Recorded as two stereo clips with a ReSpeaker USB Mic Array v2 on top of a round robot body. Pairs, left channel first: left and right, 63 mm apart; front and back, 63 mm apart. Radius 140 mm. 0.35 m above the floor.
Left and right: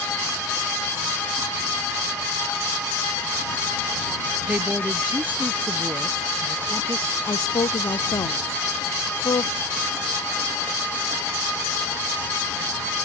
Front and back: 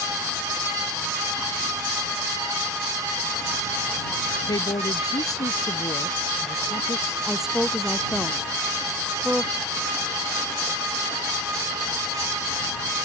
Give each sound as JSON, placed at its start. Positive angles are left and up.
{"t": 4.4, "sound": "a woman speaking", "azimuth_deg": -20}
{"t": 7.3, "sound": "a woman speaking", "azimuth_deg": 95}